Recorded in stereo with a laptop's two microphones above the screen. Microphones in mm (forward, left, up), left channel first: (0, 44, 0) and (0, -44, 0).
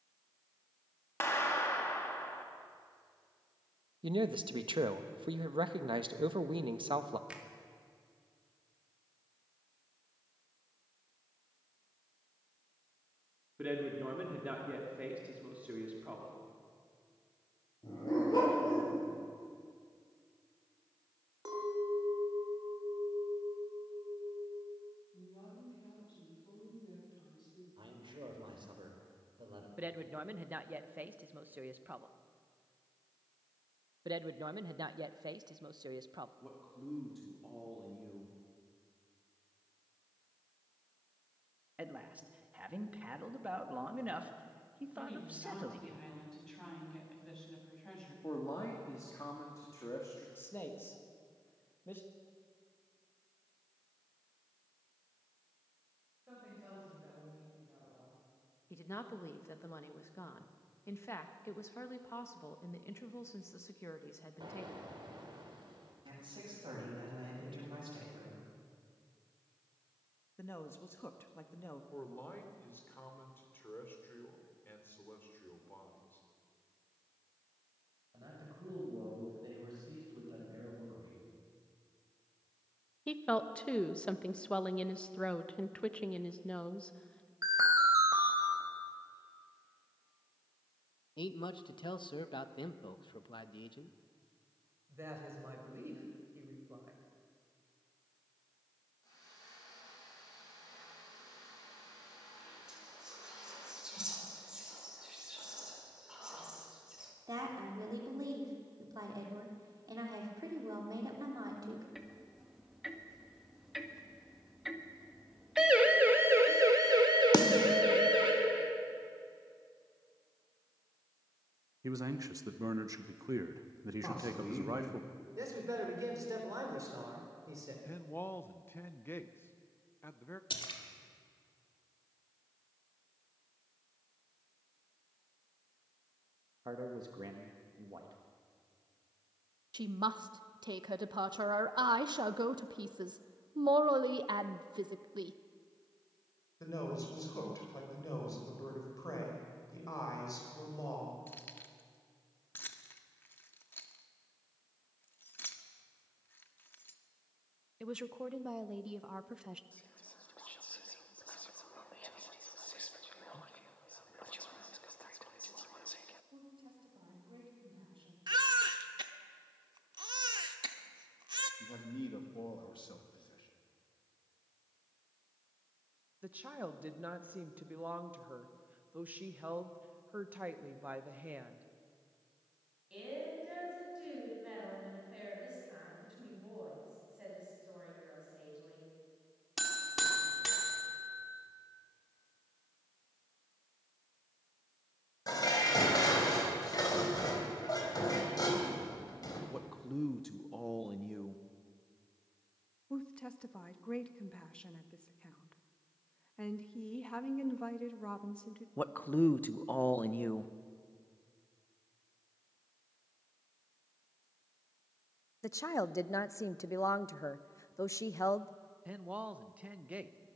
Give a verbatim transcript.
You know this to be true, for you have recognized overweening self-love. But Edward Norman had not yet faced his most serious problem. But Edward Norman had not yet faced his most serious problem. At last, having paddled about long enough, he thought of Maybe settling. the island to try and get possession of her treasure. Were light these common to terrestrial? Snakes. Miss He did not believe that the money was gone. In fact, it was hardly possible in the interval since the securities had been taken. At six thirty that night entered my stateroom. The nose was hooked like the nose. For light is common to terrestrial and celestial bodies. And that's a cruel blow that they were seized with unbearable grief. He felt, too, something swelling in his throat and twitching in his nose. Ain't much to tell, sir, about them folks, replied the agent. That is my belief, he replied. That I really believe, replied Edward, and I have pretty well made up my mind to. He was anxious that Bernard should be cleared, that he should take up his rifle. Guess we'd better begin to step lively, Star, he said. Ten walls and ten gates. At the very... Carter was grim and white. She must take her departure, or I shall go to pieces, morally and physically. The nose was hooked like the nose of a bird of prey. The eyes were long. It was recorded by a lady of our profession. Will testify great compassion. We have need of all our self-possession. The child did not seem to belong to her, though she held her tightly by the hand. It doesn't do to meddle in an affair of this kind between boys, said the Story Girl sagely. What clue to all in you? Booth testified great compassion at this account, and he, having invited Robinson to... What clue to all in you? The child did not seem to belong to her, though she held... Ten walls and ten gates.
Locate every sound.
1.2 s a clap: 30° left (ahead or behind), 1.7 m
4.0 s a man speaking: 75° right (ahead or behind), 1.0 m
7.3 s a finger snap: 15° right (ahead or behind), 2.5 m
13.6 s a man speaking: 20° right (ahead or behind), 1.8 m
17.8 s a dog barking: 60° left (ahead or behind), 9.5 m
21.4 s a clink: 55° right (ahead or behind), 3 m
25.1 s a woman speaking: 60° left (ahead or behind), 9 m
27.8 s a man speaking: 70° right (ahead or behind), 4 m
29.8 s a man speaking: 20° right (ahead or behind), 1.1 m
34.0 s a man speaking: 55° right (ahead or behind), 0.7 m
36.4 s a man speaking: centre (ahead or behind), 3 m
41.8 s a man speaking: 15° right (ahead or behind), 1.8 m
45.0 s a woman speaking: 5° left (ahead or behind), 8.5 m
48.2 s a man speaking: 40° left (ahead or behind), 2.5 m
50.4 s a man speaking: 25° left (ahead or behind), 1.6 m
56.3 s a woman speaking: 20° right (ahead or behind), 5 m
58.7 s a woman speaking: 30° left (ahead or behind), 1.1 m
64.4 s an explosion: 70° right (ahead or behind), 4.5 m
66.0 s a man speaking: 70° right (ahead or behind), 7.5 m
70.4 s a man speaking: 25° left (ahead or behind), 1.3 m
71.9 s a man speaking: 25° left (ahead or behind), 3.5 m
78.1 s a man speaking: 50° right (ahead or behind), 6.5 m
83.1 s a woman speaking: 10° left (ahead or behind), 1.2 m
87.4 s an alarm: 40° right (ahead or behind), 4.5 m
91.2 s a man speaking: 70° left (ahead or behind), 0.8 m
94.9 s a woman speaking: 30° right (ahead or behind), 5 m
99.0 s sawing: 50° left (ahead or behind), 10 m
102.7 s whispering: 10° right (ahead or behind), 4.5 m
107.3 s a woman speaking: 45° right (ahead or behind), 2.5 m
112.0 s ticking: 5° right (ahead or behind), 1.8 m
115.6 s a siren: 10° right (ahead or behind), 2.5 m; by 118.3 s 75° right (ahead or behind), 3 m
117.3 s a snare drum: 55° left (ahead or behind), 1.1 m
121.8 s a man speaking: 45° right (ahead or behind), 0.9 m
124.0 s a man speaking: 10° left (ahead or behind), 3.5 m
125.4 s a man speaking: 40° right (ahead or behind), 3.5 m
127.8 s a man speaking: 25° left (ahead or behind), 0.8 m
130.5 s a splash: 80° left, 1.9 m
136.7 s a man speaking: 55° right (ahead or behind), 1.0 m
139.7 s a woman speaking: 60° right (ahead or behind), 0.7 m
146.6 s a man speaking: 45° left (ahead or behind), 4 m
151.3 s keys jangling: 25° left (ahead or behind), 1.3 m
157.8 s a woman speaking: 10° right (ahead or behind), 0.6 m
159.7 s whispering: 15° left (ahead or behind), 0.7 m
166.3 s a woman speaking: 85° right, 5.5 m
168.3 s a baby crying: 60° right (ahead or behind), 0.9 m
171.6 s a man speaking: 70° left (ahead or behind), 1.8 m
176.2 s a woman speaking: 20° right (ahead or behind), 0.9 m
182.9 s a woman speaking: 10° right (ahead or behind), 8 m
189.6 s a buzzer: centre (ahead or behind), 2 m
195.3 s dishes clattering: 50° left (ahead or behind), 3.5 m
199.5 s a man speaking: 5° left (ahead or behind), 0.8 m
202.9 s a woman speaking: 10° left (ahead or behind), 1.3 m
208.8 s a man speaking: 20° left (ahead or behind), 0.8 m
215.4 s a woman speaking: 35° left (ahead or behind), 0.6 m
218.8 s a man speaking: 15° right (ahead or behind), 0.6 m